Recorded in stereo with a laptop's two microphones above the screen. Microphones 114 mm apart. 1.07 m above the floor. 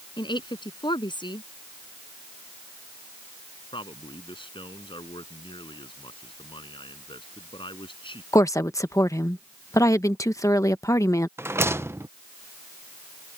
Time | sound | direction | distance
0.2 | a woman speaking | 40° left (ahead or behind) | ?
3.7 | a man speaking | 45° left (ahead or behind) | ?
8.3 | a woman speaking | 30° left (ahead or behind) | ?
11.4 | a rattle | 20° right (ahead or behind) | ?